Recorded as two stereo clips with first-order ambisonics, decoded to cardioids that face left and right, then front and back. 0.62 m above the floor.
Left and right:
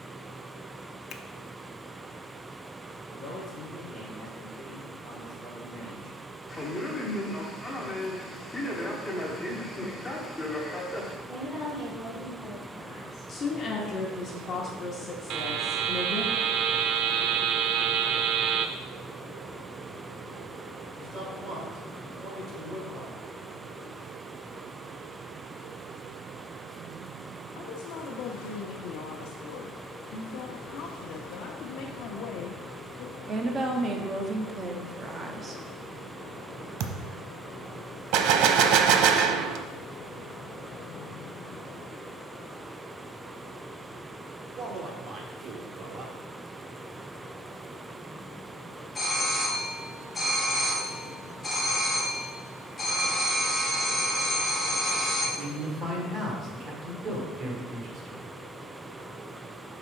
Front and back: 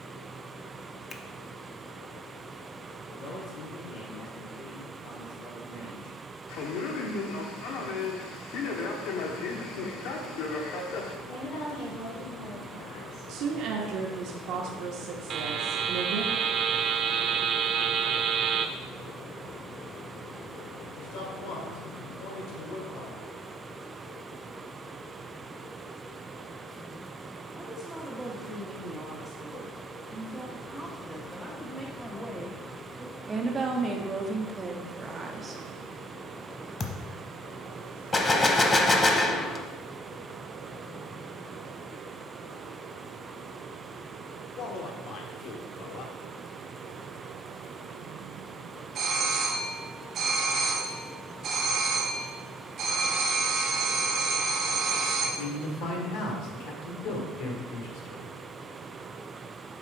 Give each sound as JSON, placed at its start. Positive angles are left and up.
{"t": 1.1, "sound": "a finger snap", "azimuth_deg": 55, "distance_m": 0.7}
{"t": 3.1, "sound": "a man speaking", "azimuth_deg": -10, "distance_m": 4.0}
{"t": 6.5, "sound": "a man speaking", "azimuth_deg": 10, "distance_m": 1.5}
{"t": 11.3, "sound": "a woman speaking", "azimuth_deg": -10, "distance_m": 4.5}
{"t": 13.3, "sound": "a woman speaking", "azimuth_deg": 150, "distance_m": 1.1}
{"t": 15.3, "sound": "a buzzer", "azimuth_deg": -125, "distance_m": 0.6}
{"t": 21.0, "sound": "a man speaking", "azimuth_deg": -20, "distance_m": 3.0}
{"t": 27.6, "sound": "a woman speaking", "azimuth_deg": 85, "distance_m": 1.1}
{"t": 33.3, "sound": "a woman speaking", "azimuth_deg": -130, "distance_m": 0.9}
{"t": 36.8, "sound": "a thud", "azimuth_deg": -70, "distance_m": 0.8}
{"t": 38.1, "sound": "a gunshot", "azimuth_deg": -75, "distance_m": 0.7}
{"t": 44.6, "sound": "a man speaking", "azimuth_deg": -40, "distance_m": 1.3}
{"t": 49.0, "sound": "a doorbell", "azimuth_deg": 165, "distance_m": 1.7}
{"t": 55.4, "sound": "a man speaking", "azimuth_deg": -30, "distance_m": 2.0}